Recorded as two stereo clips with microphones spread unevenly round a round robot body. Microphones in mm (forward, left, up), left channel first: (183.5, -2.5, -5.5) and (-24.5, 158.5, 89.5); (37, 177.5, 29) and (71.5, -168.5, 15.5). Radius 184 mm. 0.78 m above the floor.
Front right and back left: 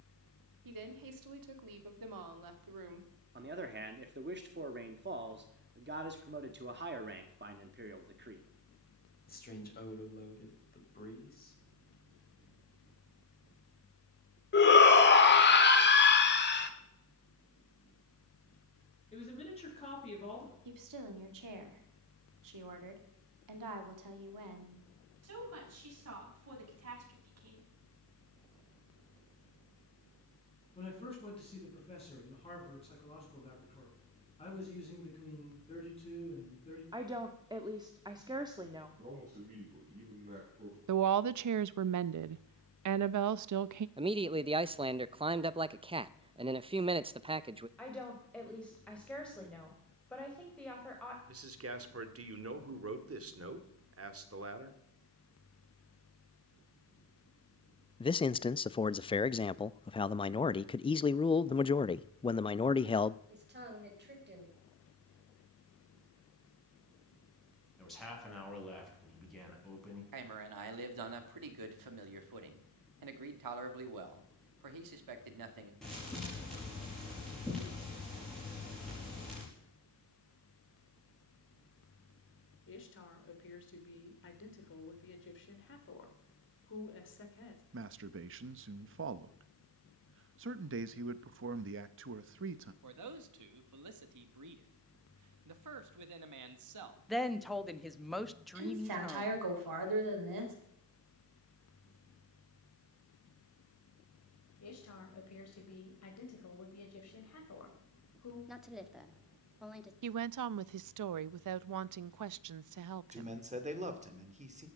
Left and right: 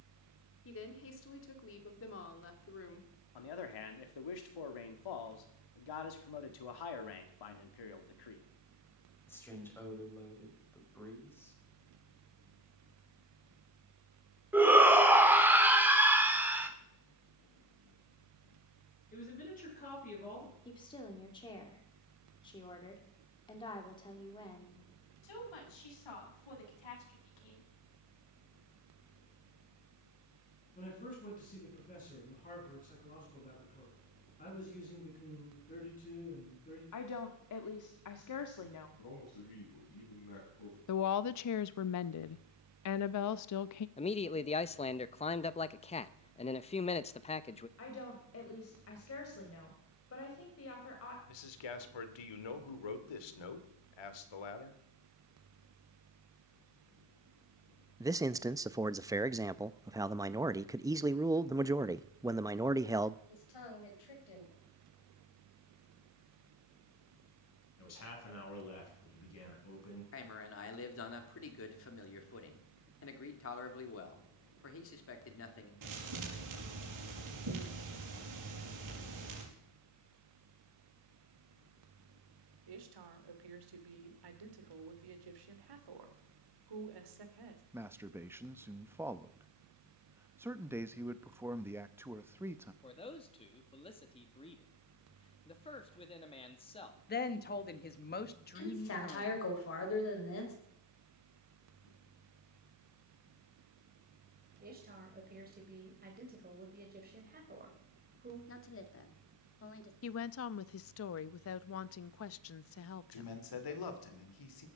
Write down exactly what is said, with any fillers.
He then hastily took leave of them all and left the room. On the other hand, if the wished-for rain falls, the god is promoted to a higher rank by an imperial decree. The strange odor loaded the breeze. It was a miniature copy of all... Keep still in your chair, she ordered, and I will tell you when. So much she saw before the catastrophe came. When I first went to see the professor in the Harvard Psychological Laboratory, I was using between thirty-two and thirty... I don't, at least, I scarcely know. Though all the chairs were mended, Annabelle still came... Immediately, the Icelander climbed up like a cat, and in a few minutes, the package would... I don't, at least, I scarcely know, but I think the author ought... Missus Gaspard, do you know who wrote this note? Asked the latter. This instance affords a fair example of how the minority could easily rule the majority when the minority held... His tongue had tricked him. There was half an hour left when he began opening... Kramer and I lived on a pretty good familiar footing, and agreed tolerably well, for he suspected nothing. Ishtar appears to be identical with the Egyptian Hathor, who as Sekhet. Masturbation soon followed. Certain days he would perform the act two or three times. For those two, felicity breedeth. The first within a man's self. Then told in his most dreamy tone. Can satire go farther than this? Ishtar appears to be identical with the Egyptian Hathor, who... Not to live there, only to... He went on with his story without wanting questions to help him. Two men said they loved him, and he seemed...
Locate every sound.
0.7 s a woman speaking: 155° left, 2.5 m
3.4 s a man speaking: 85° left, 1.8 m
9.3 s a man speaking: 10° left, 5 m
14.5 s a shout: straight ahead, 3 m
19.1 s a woman speaking: 30° left, 9 m
20.6 s a woman speaking: 175° left, 2.5 m
25.2 s a woman speaking: 115° left, 7 m
30.8 s a man speaking: 30° left, 8 m
36.9 s a woman speaking: 60° left, 1.9 m
39.0 s a man speaking: 80° left, 7.5 m
40.9 s a woman speaking: 120° left, 0.5 m
44.0 s a man speaking: 45° left, 0.6 m
47.8 s a woman speaking: 45° left, 4 m
51.3 s a man speaking: 105° left, 2 m
58.0 s a man speaking: 10° right, 0.5 m
63.3 s a woman speaking: 90° left, 5 m
67.8 s a man speaking: 50° left, 7 m
70.1 s a man speaking: 150° left, 2.5 m
75.8 s a thud: 130° right, 5.5 m
82.7 s a woman speaking: 75° right, 3 m
87.7 s a man speaking: 165° right, 0.6 m
92.8 s a man speaking: 170° left, 1.6 m
97.1 s a woman speaking: 35° left, 1.5 m
98.5 s a woman speaking: 150° left, 4 m
104.6 s a woman speaking: 20° right, 3.5 m
108.5 s a woman speaking: 45° left, 2 m
110.0 s a woman speaking: 135° left, 0.5 m
113.1 s a man speaking: 75° left, 3 m